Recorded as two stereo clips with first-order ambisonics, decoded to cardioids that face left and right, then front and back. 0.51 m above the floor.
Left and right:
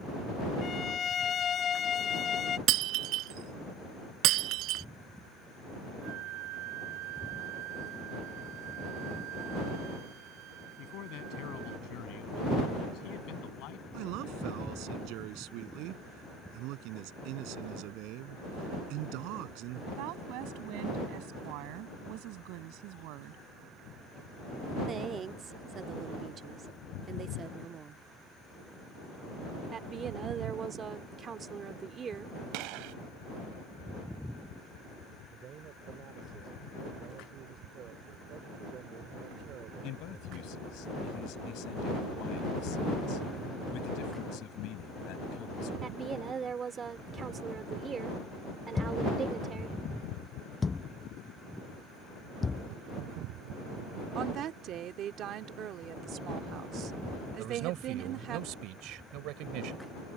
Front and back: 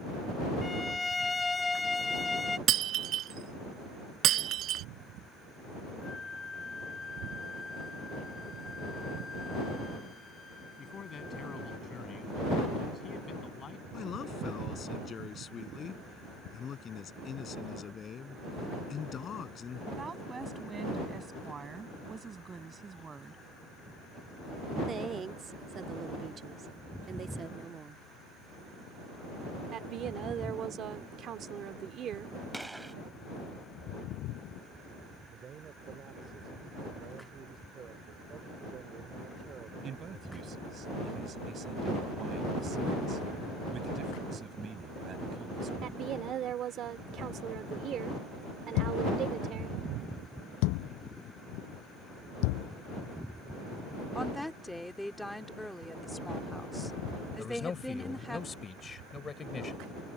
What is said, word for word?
Before that terrible journey, he had been the life. I love fowls, said Jerry sweetly, and looking as innocent as a babe, and dogs, and... Southwest Wind, Esquire, was as good as his word. Thanks, said the little Beeches, and they said no more. At Vienna, there was a counselor of the ear. In both uses, it is ascending wild scenes, with a difference of meaning that comes with. At Vienna, there was a counselor of the ear, an owlet dignitary. On that day, they dined early at the small house, as they had been in the habit. No speech, no recognition.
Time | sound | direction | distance
0.6 | a violin | 65° left | ?
2.7 | breaking glass | 130° right | ?
6.0 | a flute | 75° right | ?
10.8 | a man speaking | 65° left | ?
13.9 | a man speaking | 65° right | ?
20.0 | a woman speaking | 110° right | ?
24.9 | a woman speaking | 130° right | ?
29.7 | a woman speaking | 145° right | ?
32.5 | a gunshot | 95° right | ?
35.3 | a man speaking | 130° right | ?
39.8 | a man speaking | 120° left | ?
45.8 | a woman speaking | 145° right | ?
48.8 | a thud | 10° left | ?
54.1 | a woman speaking | 85° right | ?
57.4 | a man speaking | 70° right | ?